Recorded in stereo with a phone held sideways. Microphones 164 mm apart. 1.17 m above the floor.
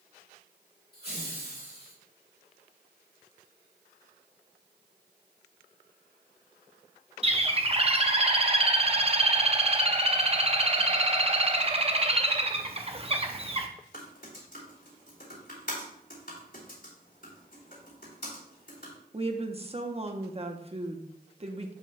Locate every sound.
0.9 s laughter: 75° left (ahead or behind), 3.5 m; by 1.9 s 85° left, 3.5 m
7.2 s a bird: 35° right (ahead or behind), 0.7 m
13.9 s typing on a keyboard: 70° left (ahead or behind), 3 m
19.1 s a woman speaking: 40° right (ahead or behind), 0.9 m